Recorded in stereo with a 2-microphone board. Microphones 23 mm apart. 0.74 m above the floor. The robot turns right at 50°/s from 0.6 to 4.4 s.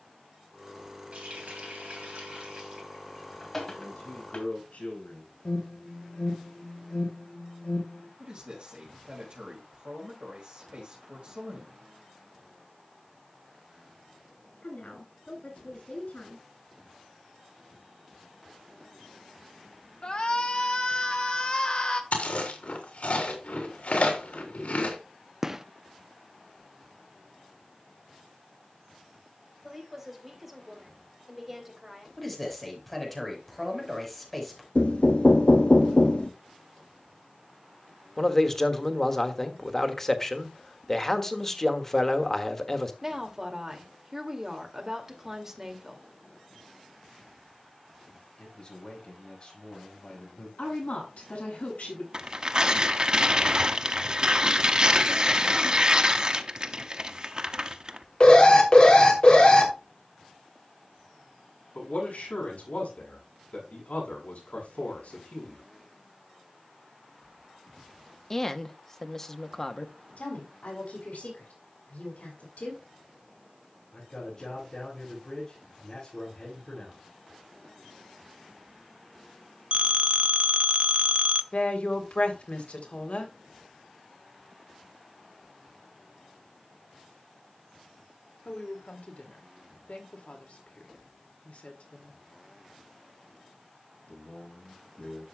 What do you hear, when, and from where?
1.1 s a running tap: 70° right (ahead or behind), 3 m; by 4.5 s 55° left (ahead or behind), 3 m
3.8 s a man speaking: 70° left, 6.5 m; by 5.3 s 105° left, 6.5 m
5.5 s an alarm: 75° left (ahead or behind), 3.5 m
8.2 s a man speaking: 45° right (ahead or behind), 5 m
14.6 s a woman speaking: 75° left (ahead or behind), 6 m
20.0 s a shout: 40° left (ahead or behind), 2.0 m
22.1 s chewing: 80° left, 3 m
25.4 s a gunshot: 15° right (ahead or behind), 0.7 m
29.6 s a woman speaking: 5° right (ahead or behind), 3.5 m
32.2 s a man speaking: 5° left (ahead or behind), 4.5 m
34.8 s knocking: 60° left (ahead or behind), 1.3 m
38.2 s a man speaking: 15° left (ahead or behind), 1.3 m
43.0 s a woman speaking: 15° right (ahead or behind), 2 m
48.4 s a man speaking: 45° left (ahead or behind), 4.5 m
50.6 s a woman speaking: 70° left (ahead or behind), 8.5 m
52.1 s tearing paper: 35° right (ahead or behind), 0.9 m
58.2 s an alarm: 45° left (ahead or behind), 3 m
61.8 s a man speaking: 80° left, 7 m
68.3 s a woman speaking: 15° left (ahead or behind), 0.9 m
70.2 s a woman speaking: 85° left, 6.5 m
73.9 s a man speaking: 40° left (ahead or behind), 6 m
79.7 s a phone ringing: 50° right (ahead or behind), 0.5 m
81.5 s a woman speaking: 65° left (ahead or behind), 2.5 m
88.5 s a woman speaking: 65° left (ahead or behind), 2 m
94.1 s a man speaking: 65° left (ahead or behind), 6 m